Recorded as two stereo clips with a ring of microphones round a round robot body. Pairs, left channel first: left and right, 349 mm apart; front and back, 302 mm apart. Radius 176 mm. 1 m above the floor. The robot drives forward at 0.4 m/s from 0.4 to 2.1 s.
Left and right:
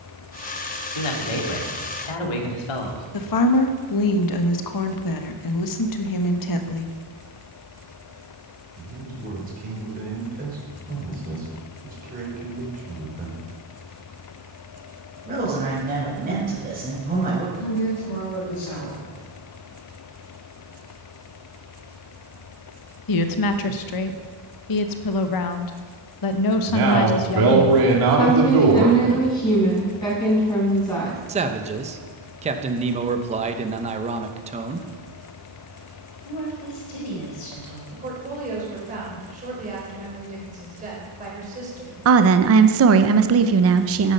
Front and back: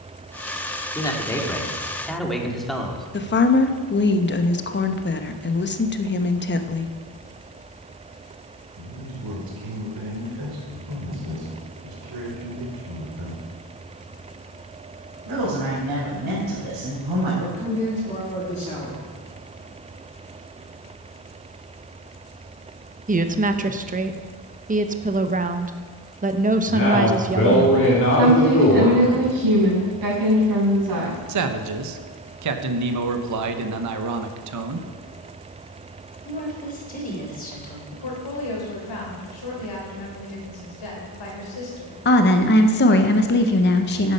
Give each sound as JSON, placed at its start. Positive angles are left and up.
{"t": 0.9, "sound": "a man speaking", "azimuth_deg": 80, "distance_m": 2.5}
{"t": 3.1, "sound": "a woman speaking", "azimuth_deg": 55, "distance_m": 1.1}
{"t": 8.8, "sound": "a man speaking", "azimuth_deg": -155, "distance_m": 4.0}
{"t": 15.2, "sound": "a man speaking", "azimuth_deg": -160, "distance_m": 5.0}
{"t": 17.6, "sound": "a man speaking", "azimuth_deg": 65, "distance_m": 2.5}
{"t": 23.1, "sound": "a woman speaking", "azimuth_deg": 115, "distance_m": 0.9}
{"t": 26.7, "sound": "a man speaking", "azimuth_deg": -60, "distance_m": 1.8}
{"t": 28.2, "sound": "a woman speaking", "azimuth_deg": 170, "distance_m": 6.5}
{"t": 31.3, "sound": "a man speaking", "azimuth_deg": -160, "distance_m": 1.0}
{"t": 36.2, "sound": "a woman speaking", "azimuth_deg": 60, "distance_m": 4.0}
{"t": 37.9, "sound": "a woman speaking", "azimuth_deg": -20, "distance_m": 4.5}
{"t": 42.0, "sound": "a woman speaking", "azimuth_deg": -50, "distance_m": 0.7}